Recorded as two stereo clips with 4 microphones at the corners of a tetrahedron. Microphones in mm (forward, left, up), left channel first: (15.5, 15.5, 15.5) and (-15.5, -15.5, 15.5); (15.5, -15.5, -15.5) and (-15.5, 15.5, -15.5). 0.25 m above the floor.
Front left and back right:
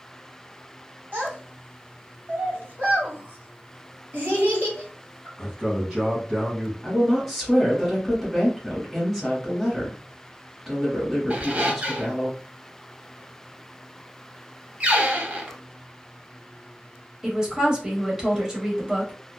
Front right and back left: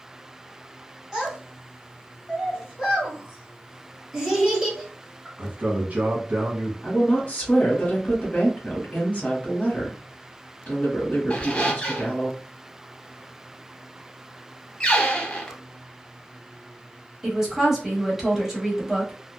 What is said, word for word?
I've got a job down you. I will not swear that I put the banknote inside the letter, deliberately repeated Mister Gallo. It was Crosby who had told her to read the book,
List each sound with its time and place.
1.1 s a child speaking: 150° right, 1.5 m
5.4 s a man speaking: 150° left, 1.8 m
6.8 s a woman speaking: 40° right, 1.4 m
11.3 s a squeak: 100° right, 0.7 m
17.2 s a woman speaking: 175° right, 0.9 m